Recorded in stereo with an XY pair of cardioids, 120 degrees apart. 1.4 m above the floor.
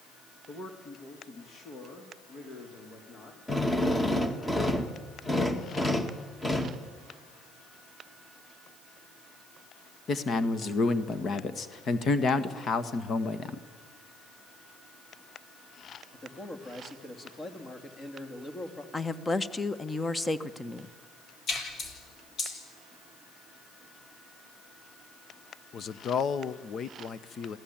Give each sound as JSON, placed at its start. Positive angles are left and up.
{"t": 0.5, "sound": "a man speaking", "azimuth_deg": 50, "distance_m": 2.5}
{"t": 3.5, "sound": "a drill", "azimuth_deg": 15, "distance_m": 2.0}
{"t": 10.1, "sound": "a man speaking", "azimuth_deg": 45, "distance_m": 1.6}
{"t": 16.1, "sound": "a man speaking", "azimuth_deg": 30, "distance_m": 3.0}
{"t": 18.9, "sound": "a woman speaking", "azimuth_deg": 15, "distance_m": 1.2}
{"t": 21.5, "sound": "a splash", "azimuth_deg": 50, "distance_m": 7.5}
{"t": 25.7, "sound": "a man speaking", "azimuth_deg": 50, "distance_m": 1.0}